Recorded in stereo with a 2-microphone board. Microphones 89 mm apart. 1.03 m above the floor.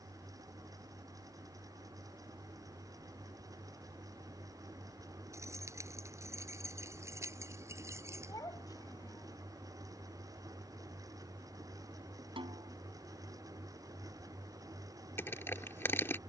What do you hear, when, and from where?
5.3 s keys jangling: 35° right (ahead or behind); by 8.3 s 30° right (ahead or behind)
8.3 s a child speaking: 45° left (ahead or behind)
12.4 s a snare drum: 80° right
15.2 s crushing: 25° left (ahead or behind)